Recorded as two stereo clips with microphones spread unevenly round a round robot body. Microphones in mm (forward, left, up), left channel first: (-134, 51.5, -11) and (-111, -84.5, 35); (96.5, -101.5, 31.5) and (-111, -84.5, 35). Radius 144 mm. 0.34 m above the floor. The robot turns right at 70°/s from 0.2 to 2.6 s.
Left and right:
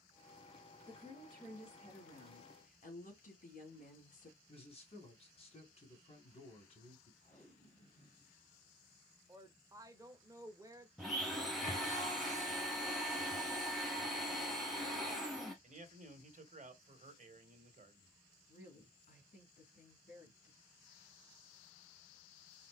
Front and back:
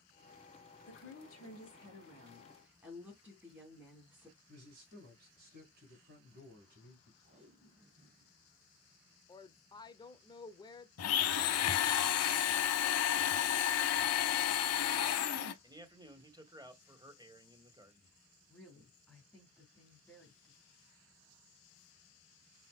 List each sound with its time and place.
0.9 s a woman speaking: 30° right, 3.5 m; by 4.4 s 90° left, 3.5 m
4.5 s a man speaking: 125° left, 3.5 m
7.2 s tape being pulled: 110° left, 3.5 m
9.3 s a woman speaking: 5° left, 0.9 m
11.0 s a blender: 10° left, 0.8 m
15.6 s a man speaking: 115° right, 2 m
18.5 s a woman speaking: 80° left, 3 m